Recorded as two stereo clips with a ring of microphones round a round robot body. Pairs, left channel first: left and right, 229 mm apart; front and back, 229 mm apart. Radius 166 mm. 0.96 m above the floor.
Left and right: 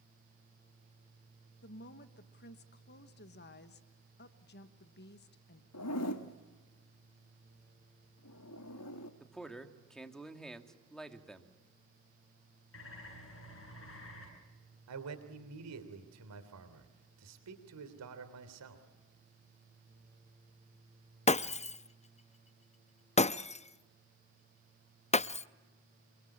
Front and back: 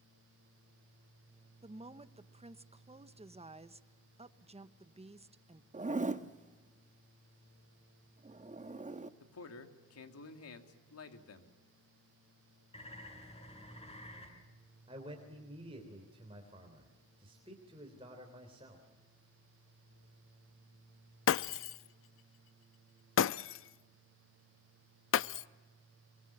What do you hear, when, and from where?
1.6 s a woman speaking: 120° left, 1.3 m
5.7 s a zipper: 120° left, 1.3 m
9.2 s a man speaking: 5° left, 2.5 m
12.7 s a bird: 65° left, 9.5 m
14.9 s a man speaking: 105° right, 3 m
21.3 s breaking glass: 25° left, 0.6 m